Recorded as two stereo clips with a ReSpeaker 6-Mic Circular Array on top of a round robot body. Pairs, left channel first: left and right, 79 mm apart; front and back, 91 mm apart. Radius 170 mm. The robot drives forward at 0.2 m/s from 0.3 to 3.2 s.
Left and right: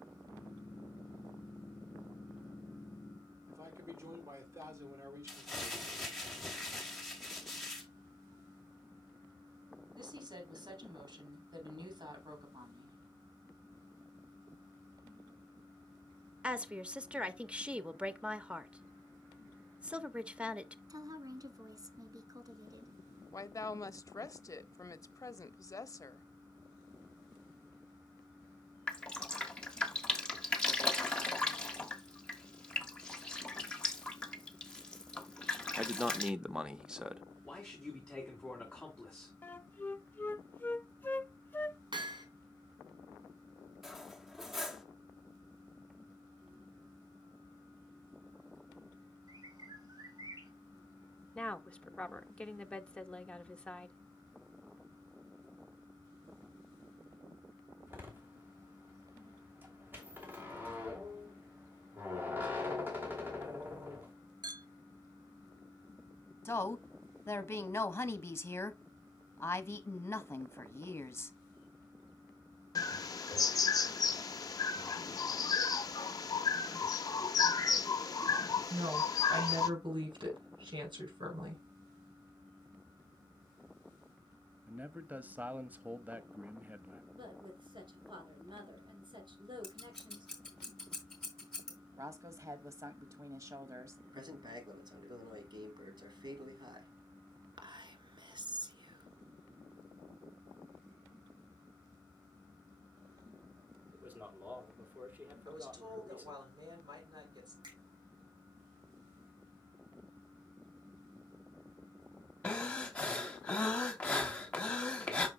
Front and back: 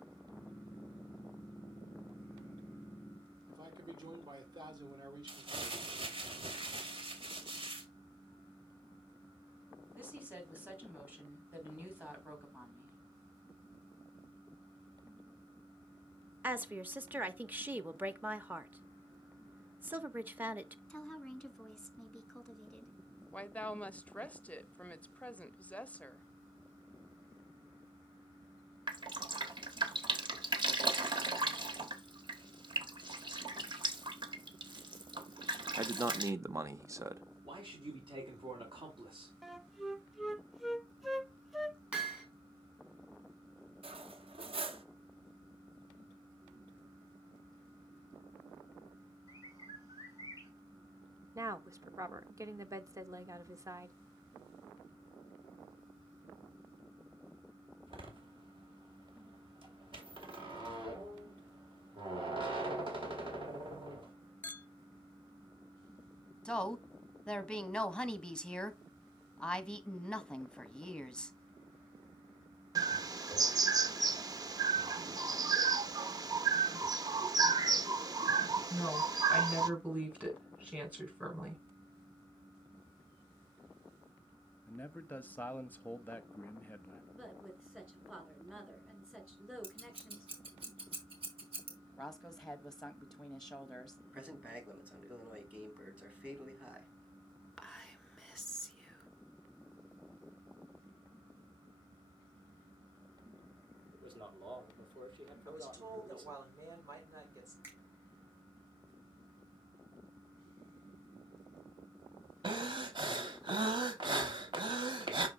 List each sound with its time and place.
3.5 s a man speaking: 140° right, 2.5 m
5.3 s crumpling: 175° left, 2.5 m
9.9 s a woman speaking: 110° right, 3.5 m
16.4 s a woman speaking: 145° right, 1.0 m
20.9 s a woman speaking: 85° right, 1.4 m
23.3 s a woman speaking: 70° left, 0.7 m
28.9 s dripping: 165° left, 1.4 m
35.8 s a man speaking: 165° right, 0.7 m
37.4 s a man speaking: 165° left, 2.5 m
39.4 s a flute: 90° left, 0.6 m
41.9 s hammering: 100° right, 2.5 m
43.8 s cutlery clinking: 175° right, 0.9 m
49.3 s a bird: 130° right, 6 m
51.4 s a woman speaking: 155° left, 1.0 m
57.9 s a door slam: 155° right, 2.5 m
64.4 s a clink: 70° right, 0.7 m
66.5 s a woman speaking: 75° left, 1.1 m
72.8 s a bird: 135° left, 0.5 m
78.7 s a woman speaking: 105° right, 5 m
84.7 s a man speaking: 45° right, 0.7 m
87.1 s a woman speaking: 95° right, 3.5 m
89.6 s scissors: 175° left, 3 m
92.0 s a woman speaking: 80° right, 0.9 m
94.1 s a man speaking: 105° right, 3 m
97.6 s whispering: 90° right, 2 m
103.9 s a man speaking: 160° right, 2.5 m
105.5 s a woman speaking: 125° right, 5.5 m
107.6 s a finger snap: 110° right, 4 m
112.4 s breathing: 160° left, 1.6 m